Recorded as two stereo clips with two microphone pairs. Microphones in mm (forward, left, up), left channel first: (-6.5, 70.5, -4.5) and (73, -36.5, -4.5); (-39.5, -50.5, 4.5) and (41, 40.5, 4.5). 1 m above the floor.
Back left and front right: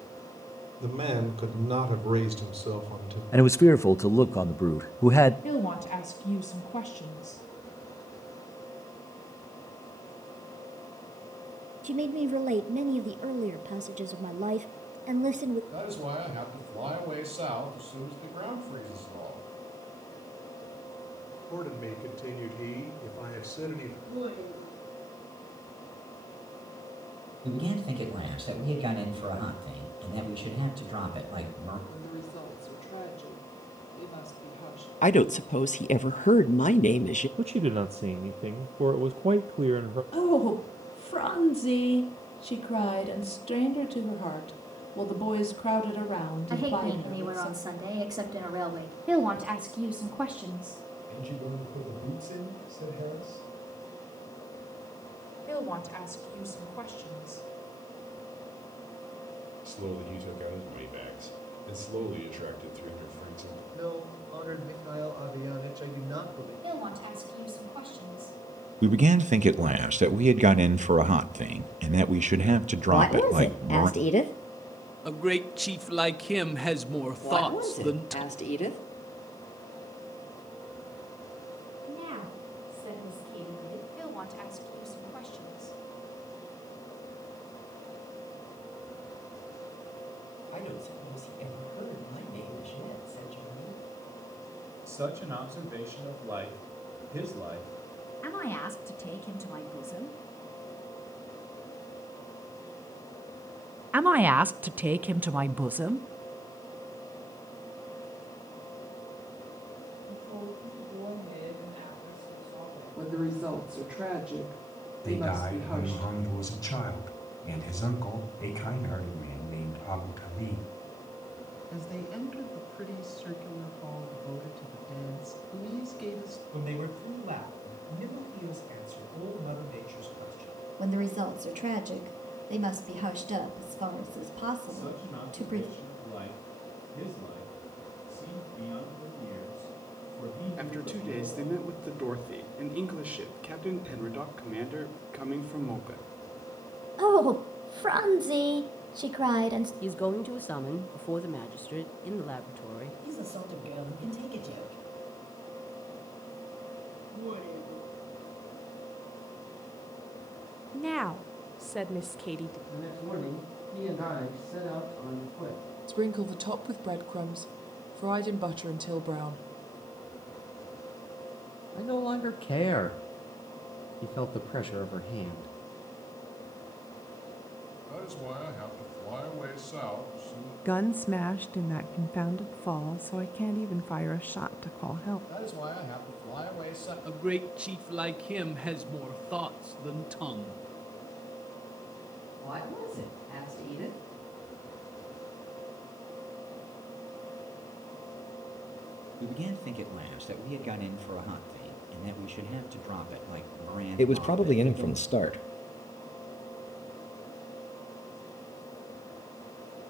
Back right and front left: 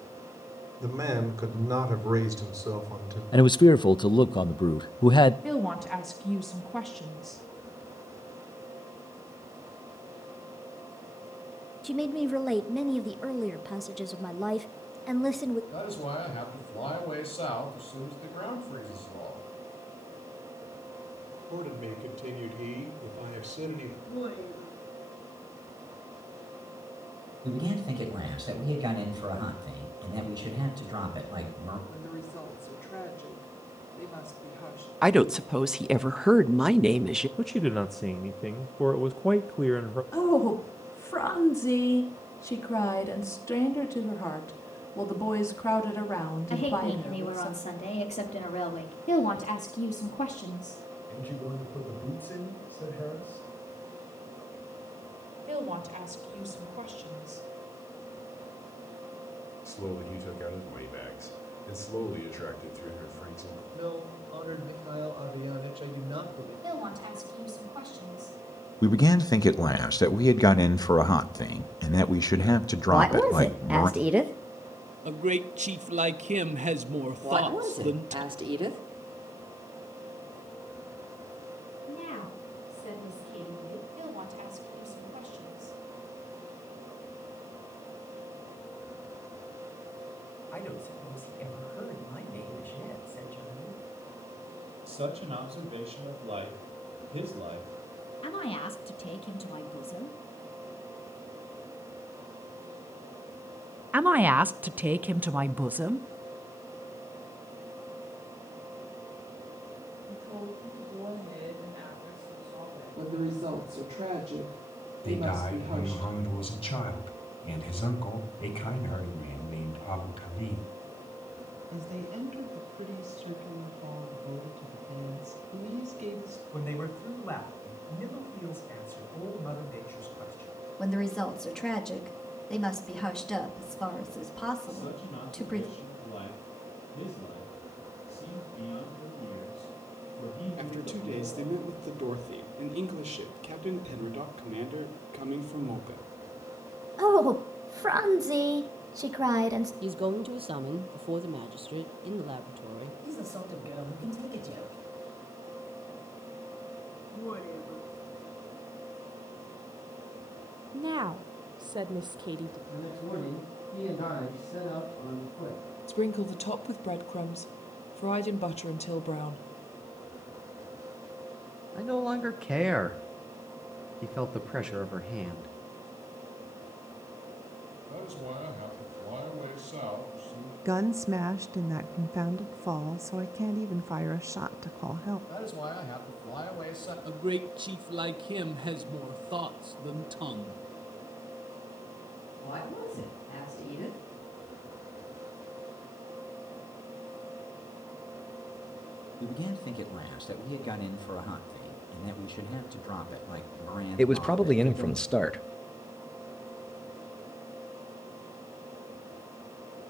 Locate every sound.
0.8 s a man speaking: 15° right, 2.5 m
3.3 s a man speaking: 170° right, 0.5 m
5.4 s a woman speaking: 140° left, 1.4 m
11.8 s a woman speaking: 40° right, 0.8 m
15.7 s a man speaking: 95° right, 4.5 m
21.5 s a man speaking: 55° left, 4.5 m
24.1 s a woman speaking: 95° right, 8.5 m
27.4 s a man speaking: 5° right, 5 m
31.9 s a woman speaking: 160° left, 3.5 m
35.0 s a woman speaking: 135° left, 0.7 m
37.4 s a man speaking: 45° right, 0.6 m
40.1 s a woman speaking: 165° left, 2.5 m
46.5 s a woman speaking: 110° right, 2.5 m
49.1 s a woman speaking: 130° right, 1.5 m
51.1 s a man speaking: 55° right, 4.5 m
55.5 s a woman speaking: 55° left, 3.5 m
59.6 s a man speaking: 65° right, 3 m
63.7 s a man speaking: 5° left, 3.5 m
66.6 s a woman speaking: 5° right, 5.5 m
68.8 s a man speaking: 75° right, 0.7 m
72.9 s a woman speaking: 125° left, 0.7 m
75.0 s a man speaking: 35° left, 0.8 m
77.2 s a woman speaking: 95° left, 1.9 m
81.9 s a woman speaking: 105° right, 9.5 m
84.0 s a woman speaking: 40° left, 3 m
90.5 s a woman speaking: 160° left, 4.5 m
94.9 s a man speaking: 15° left, 4.5 m
98.2 s a woman speaking: 165° right, 1.7 m
103.9 s a woman speaking: straight ahead, 0.5 m
110.1 s a woman speaking: 10° right, 6 m
113.0 s a woman speaking: 25° left, 3 m
115.0 s a man speaking: 170° right, 5 m
121.7 s a woman speaking: 35° left, 4.5 m
126.5 s a man speaking: 60° right, 5 m
130.8 s a woman speaking: 45° right, 2.0 m
134.7 s a man speaking: 165° right, 8.5 m
140.6 s a man speaking: 25° left, 2 m
147.0 s a woman speaking: 5° right, 1.3 m
149.8 s a woman speaking: 55° left, 0.9 m
153.0 s a man speaking: 15° right, 5 m
157.1 s a woman speaking: 65° right, 2 m
160.7 s a woman speaking: 40° left, 0.7 m
162.7 s a man speaking: 135° right, 7 m
165.9 s a woman speaking: 105° right, 1.1 m
171.8 s a man speaking: 130° left, 0.9 m
177.9 s a man speaking: 40° left, 4.5 m
180.7 s a woman speaking: 70° left, 0.5 m
185.3 s a man speaking: straight behind, 4.5 m
187.1 s a man speaking: 25° left, 0.9 m
192.4 s a woman speaking: 135° right, 8 m
199.2 s a man speaking: 80° right, 1.3 m
204.0 s a man speaking: 145° left, 0.8 m